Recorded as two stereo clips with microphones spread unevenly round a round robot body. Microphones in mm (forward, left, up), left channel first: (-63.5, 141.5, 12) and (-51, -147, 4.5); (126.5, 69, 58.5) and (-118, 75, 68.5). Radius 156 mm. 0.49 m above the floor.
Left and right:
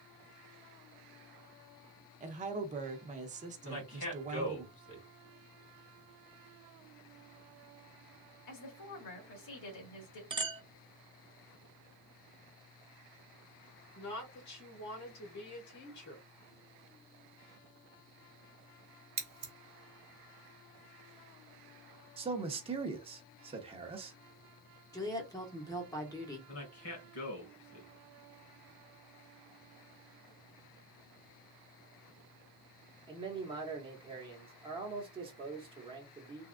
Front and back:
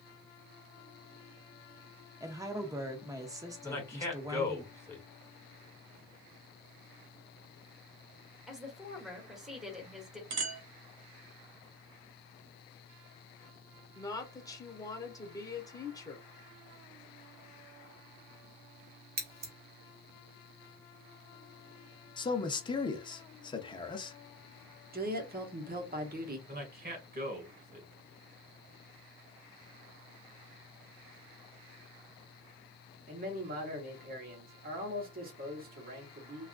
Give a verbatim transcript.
At Heidelberg, my assistant, then I can't Mister go. See. As the former proceeded in his dip Not that you wanted to be a teacher. So mysterious, said Harris. Juliet felt impelled by duty. Then I can't go. See. And many modern apiarians are almost disposed to rank the bee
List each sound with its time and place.
2.2 s a woman speaking: 115° right, 0.7 m
3.6 s a man speaking: 75° left, 2.5 m
8.5 s a woman speaking: 90° left, 1.9 m
10.3 s a clink: 160° right, 1.1 m
13.9 s a woman speaking: 70° left, 1.6 m
19.2 s scissors: 145° right, 1.6 m
22.2 s a man speaking: 45° right, 0.7 m
24.9 s a woman speaking: 165° left, 1.2 m
26.5 s a man speaking: 130° left, 1.9 m
33.1 s a man speaking: 150° right, 1.1 m